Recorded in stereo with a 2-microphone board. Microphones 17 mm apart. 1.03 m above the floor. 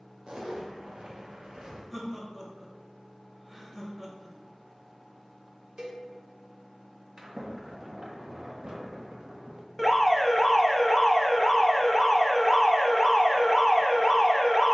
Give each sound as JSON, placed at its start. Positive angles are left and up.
{"t": 0.3, "sound": "a zipper", "side_deg": -60, "distance_m": 0.9}
{"t": 1.9, "sound": "laughter", "side_deg": -15, "distance_m": 1.1}
{"t": 5.8, "sound": "a cowbell", "side_deg": -55, "distance_m": 0.8}
{"t": 7.2, "sound": "a sliding door", "side_deg": -45, "distance_m": 0.6}
{"t": 9.8, "sound": "an alarm", "side_deg": 5, "distance_m": 0.7}